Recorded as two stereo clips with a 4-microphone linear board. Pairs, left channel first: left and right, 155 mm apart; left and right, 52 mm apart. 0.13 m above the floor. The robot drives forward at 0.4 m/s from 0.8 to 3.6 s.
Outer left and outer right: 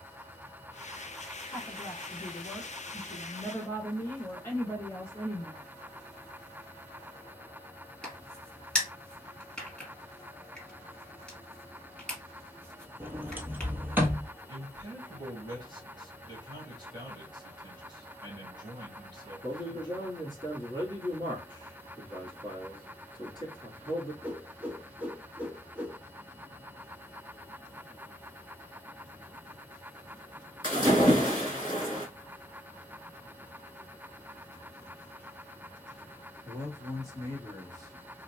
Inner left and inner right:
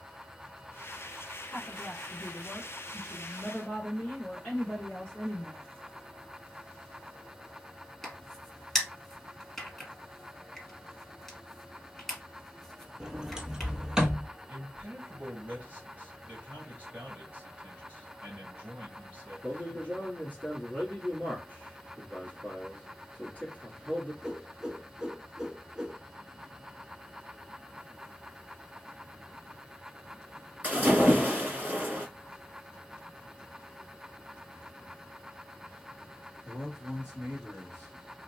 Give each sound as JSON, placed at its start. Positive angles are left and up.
{"t": 1.5, "sound": "a woman speaking", "side_deg": 15, "distance_m": 1.2}
{"t": 8.0, "sound": "a crack", "side_deg": 5, "distance_m": 2.5}
{"t": 13.0, "sound": "a sliding door", "side_deg": -15, "distance_m": 0.8}
{"t": 14.5, "sound": "a man speaking", "side_deg": -30, "distance_m": 2.0}
{"t": 19.4, "sound": "a man speaking", "side_deg": 25, "distance_m": 1.8}
{"t": 24.2, "sound": "a whoosh", "side_deg": -10, "distance_m": 0.7}
{"t": 30.6, "sound": "a splash", "side_deg": -30, "distance_m": 2.0}
{"t": 36.5, "sound": "a man speaking", "side_deg": -15, "distance_m": 1.7}